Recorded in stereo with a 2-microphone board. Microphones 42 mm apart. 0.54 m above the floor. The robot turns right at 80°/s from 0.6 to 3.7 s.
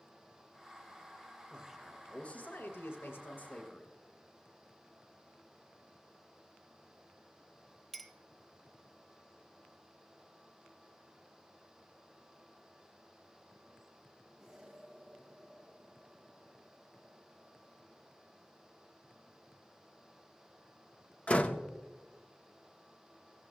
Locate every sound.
1.5 s a man speaking: 30° right, 2.5 m; by 3.9 s 145° left, 2.5 m
7.9 s a clink: 10° left (ahead or behind), 1.0 m
14.4 s an explosion: 10° right (ahead or behind), 2.0 m
21.3 s a door slam: 30° left (ahead or behind), 0.8 m